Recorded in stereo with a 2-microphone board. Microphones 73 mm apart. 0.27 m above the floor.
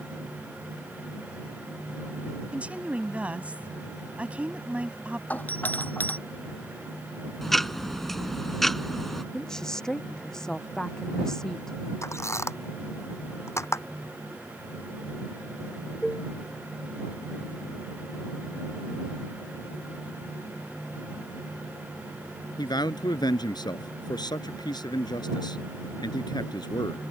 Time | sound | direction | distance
2.5 | a woman speaking | 20° right (ahead or behind) | ?
5.3 | a doorbell | 20° left (ahead or behind) | ?
7.4 | ticking | 5° left (ahead or behind) | ?
9.3 | a woman speaking | 10° left (ahead or behind) | ?
12.0 | a squeak | 40° left (ahead or behind) | ?
16.0 | dishes clattering | centre (ahead or behind) | ?
22.6 | a man speaking | 75° left (ahead or behind) | ?